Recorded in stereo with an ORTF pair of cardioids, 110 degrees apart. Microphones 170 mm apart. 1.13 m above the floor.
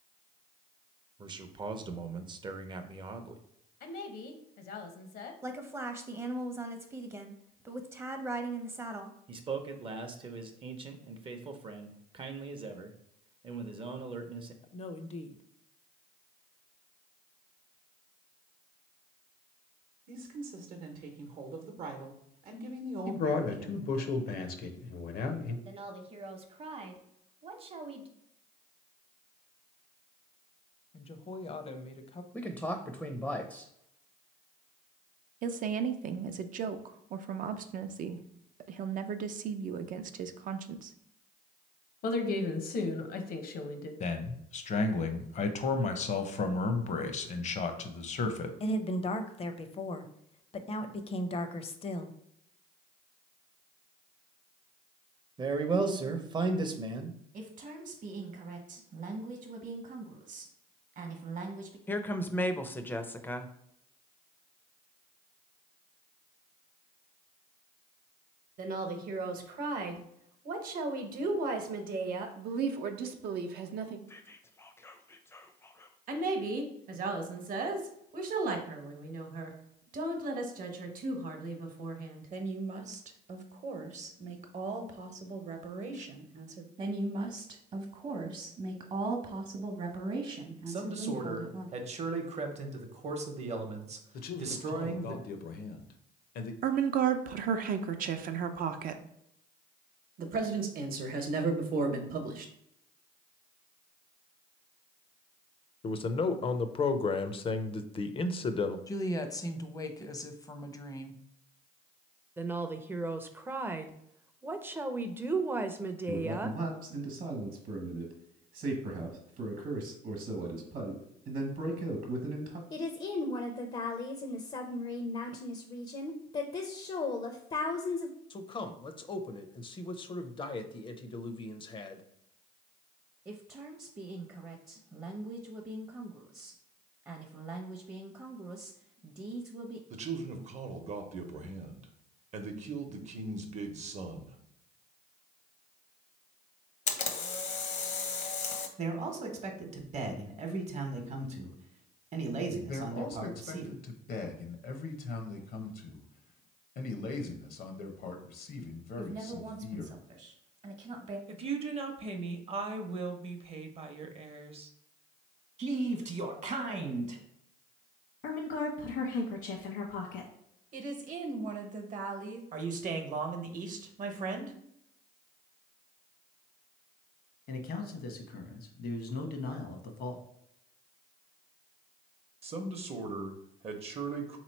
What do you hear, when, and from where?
1.2 s a man speaking: 25° right, 0.6 m
3.8 s a woman speaking: 70° left, 0.9 m
5.4 s a woman speaking: 15° right, 0.7 m
9.3 s a man speaking: 30° right, 0.6 m
14.6 s a woman speaking: 40° left, 0.6 m
20.1 s a woman speaking: 55° right, 0.9 m
23.1 s a man speaking: 65° left, 0.8 m
25.6 s a woman speaking: 35° right, 0.9 m
30.9 s a woman speaking: 35° left, 0.7 m
32.3 s a man speaking: 5° left, 0.6 m
35.4 s a woman speaking: 50° right, 0.5 m
42.0 s a woman speaking: 60° left, 0.9 m
44.0 s a man speaking: 45° left, 0.7 m
48.6 s a woman speaking: 35° left, 0.6 m
55.4 s a man speaking: 25° right, 0.7 m
57.3 s a woman speaking: 50° right, 1.2 m
61.9 s a woman speaking: 10° left, 0.5 m
68.6 s a woman speaking: 60° right, 1.0 m
72.4 s a woman speaking: 65° right, 0.7 m
74.1 s whispering: 15° left, 0.6 m
76.1 s a woman speaking: 55° right, 1.1 m
82.3 s a woman speaking: 45° right, 0.9 m
86.8 s a woman speaking: 50° right, 1.1 m
90.7 s a man speaking: 40° right, 0.9 m
94.1 s a man speaking: 65° left, 0.7 m
96.6 s a woman speaking: 55° right, 0.6 m
100.2 s a man speaking: 60° right, 1.0 m
105.8 s a man speaking: 35° left, 0.5 m
108.9 s a woman speaking: 20° left, 0.6 m
112.4 s a woman speaking: 15° right, 0.6 m
116.1 s a man speaking: 50° right, 1.1 m
122.7 s a woman speaking: 35° left, 0.6 m
128.3 s a man speaking: 30° left, 0.6 m
133.2 s a woman speaking: 15° right, 0.7 m
139.9 s a man speaking: 45° right, 0.8 m
146.9 s a camera shutter: 45° left, 0.7 m
148.8 s a man speaking: 40° right, 0.9 m
152.7 s a man speaking: 60° left, 0.8 m
159.0 s a woman speaking: 45° right, 1.0 m
161.3 s a woman speaking: 35° right, 0.8 m
165.6 s a man speaking: 45° right, 1.1 m
168.2 s a woman speaking: 70° left, 1.1 m
170.7 s a woman speaking: 50° right, 1.0 m
172.5 s a man speaking: 50° right, 1.0 m
177.5 s a man speaking: 65° left, 1.0 m
182.4 s a man speaking: 35° right, 0.8 m